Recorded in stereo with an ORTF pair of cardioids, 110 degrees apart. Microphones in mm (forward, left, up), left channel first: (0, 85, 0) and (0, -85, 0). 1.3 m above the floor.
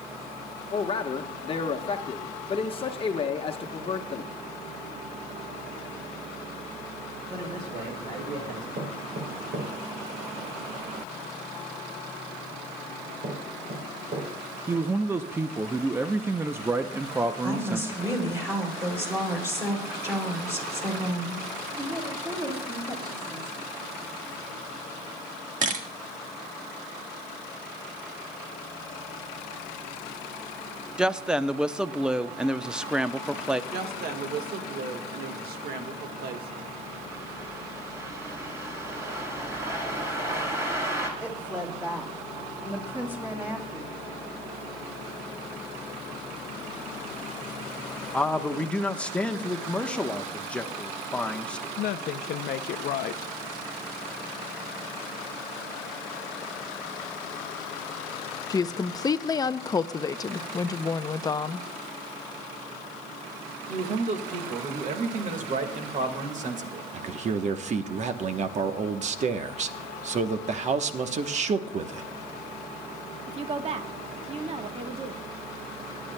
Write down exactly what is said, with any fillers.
Or rather, they are effective, but in such a way as to pervert them. Put it this way, that would be offensive. He was one of those people who do everything that is right and proper and sensible. I must really help those large self jars, said Anne. Just then the whistle blew and there was a scramble for place. Just then the whistle blew and there was a scramble for place. It fled back, and the prince ran after it. Ah, but we do not stand for the commercial life, objected Fines. Nothing can make it right. She is completely uncultivated, Winterbourne went on. He was one of those people who do everything that is right and proper and sensible. I could hear their feet rattling up our old stairs, so that the house must have shook with it. If you go back, you know what they will do.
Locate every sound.
0.7 s a man speaking: 35° left, 1.2 m
7.3 s a man speaking: 50° right, 6.5 m
8.8 s knocking: 60° right, 3 m
14.7 s a man speaking: 15° right, 0.6 m
17.4 s a woman speaking: 15° right, 4 m
21.7 s a woman speaking: 30° right, 6.5 m
25.6 s a camera shutter: 50° right, 1.5 m
31.0 s a woman speaking: 5° right, 0.6 m
33.7 s a woman speaking: 65° right, 1.5 m
36.9 s a bird: 15° right, 3 m
41.2 s a woman speaking: 10° right, 2.5 m
48.1 s a man speaking: 5° left, 1.0 m
51.8 s a woman speaking: 60° left, 0.5 m
58.5 s a woman speaking: 25° left, 0.6 m
63.7 s a man speaking: 45° right, 1.8 m
66.9 s a man speaking: 45° right, 1.0 m
73.3 s a woman speaking: 35° right, 1.3 m